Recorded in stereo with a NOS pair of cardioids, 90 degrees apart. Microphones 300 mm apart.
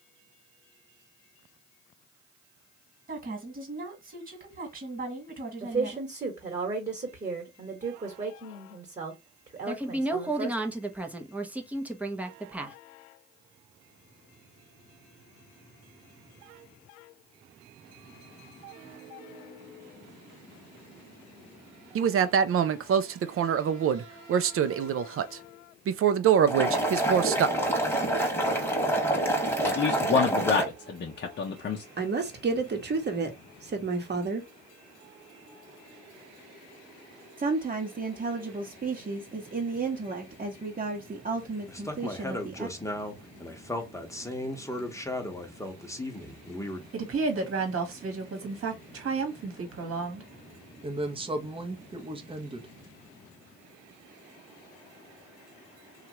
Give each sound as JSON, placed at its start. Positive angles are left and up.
{"t": 3.1, "sound": "a woman speaking", "azimuth_deg": -30, "distance_m": 1.8}
{"t": 5.6, "sound": "a woman speaking", "azimuth_deg": -25, "distance_m": 1.4}
{"t": 9.7, "sound": "a woman speaking", "azimuth_deg": -5, "distance_m": 0.7}
{"t": 21.9, "sound": "a man speaking", "azimuth_deg": -50, "distance_m": 0.5}
{"t": 26.5, "sound": "boiling", "azimuth_deg": 10, "distance_m": 1.3}
{"t": 29.6, "sound": "a man speaking", "azimuth_deg": 35, "distance_m": 0.7}
{"t": 32.0, "sound": "a woman speaking", "azimuth_deg": -35, "distance_m": 1.1}
{"t": 37.4, "sound": "a woman speaking", "azimuth_deg": -25, "distance_m": 1.1}
{"t": 41.7, "sound": "a man speaking", "azimuth_deg": 10, "distance_m": 1.0}
{"t": 46.9, "sound": "a woman speaking", "azimuth_deg": -50, "distance_m": 1.3}
{"t": 50.8, "sound": "a woman speaking", "azimuth_deg": -20, "distance_m": 0.8}